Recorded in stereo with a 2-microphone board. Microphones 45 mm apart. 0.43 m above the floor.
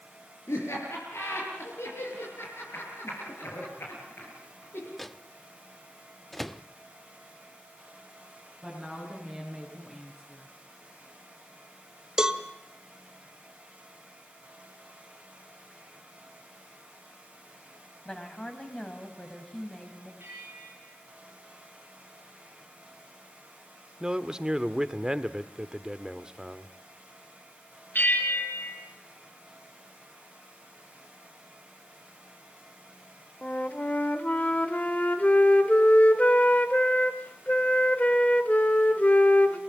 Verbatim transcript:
But now the man made him answer. But I hardly know whether he made more. No, it was near the width and end of it that the dead man was found.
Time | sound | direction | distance
0.5 | laughter | 80° left | 7 m
5.0 | a microwave | centre (ahead or behind) | 0.6 m
8.6 | a woman speaking | 5° left (ahead or behind) | 5 m
12.2 | a cowbell | 15° right (ahead or behind) | 1.2 m
18.1 | a woman speaking | 15° left (ahead or behind) | 3 m
20.2 | a bell | 50° right (ahead or behind) | 6 m
24.0 | a man speaking | 20° right (ahead or behind) | 0.8 m
27.9 | a bell | 45° left (ahead or behind) | 3 m
33.4 | a flute | 30° left (ahead or behind) | 1.2 m